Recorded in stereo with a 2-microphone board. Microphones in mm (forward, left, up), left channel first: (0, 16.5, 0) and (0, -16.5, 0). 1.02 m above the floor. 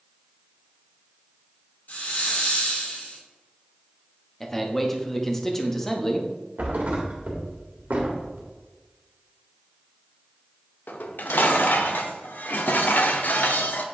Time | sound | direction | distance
1.9 | a hiss | 75° left (ahead or behind) | 3 m
4.4 | a man speaking | 15° left (ahead or behind) | 1.0 m
6.6 | a thud | 65° right (ahead or behind) | 1.5 m
10.9 | dishes clattering | 80° left | 0.7 m